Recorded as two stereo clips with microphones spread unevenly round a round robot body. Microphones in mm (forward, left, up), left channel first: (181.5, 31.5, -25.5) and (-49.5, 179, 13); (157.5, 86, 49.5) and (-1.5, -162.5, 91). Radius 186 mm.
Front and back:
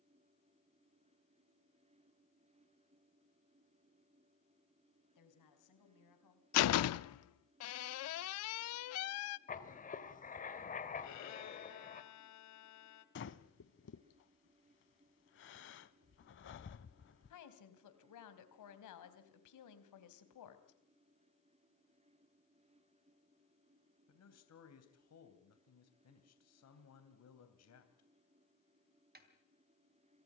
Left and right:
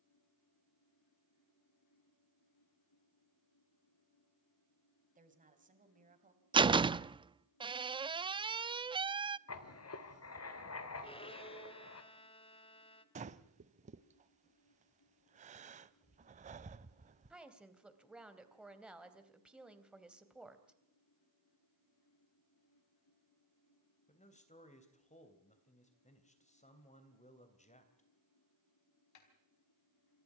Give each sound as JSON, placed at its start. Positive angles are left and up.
{"t": 5.2, "sound": "a woman speaking", "azimuth_deg": -60, "distance_m": 4.5}
{"t": 6.5, "sound": "a door slam", "azimuth_deg": -45, "distance_m": 0.6}
{"t": 9.5, "sound": "writing", "azimuth_deg": 25, "distance_m": 2.5}
{"t": 11.0, "sound": "a violin", "azimuth_deg": -15, "distance_m": 2.0}
{"t": 13.2, "sound": "breathing", "azimuth_deg": -75, "distance_m": 0.6}
{"t": 17.3, "sound": "a woman speaking", "azimuth_deg": -35, "distance_m": 3.5}
{"t": 24.1, "sound": "a man speaking", "azimuth_deg": -10, "distance_m": 3.0}
{"t": 29.1, "sound": "a snare drum", "azimuth_deg": 90, "distance_m": 3.5}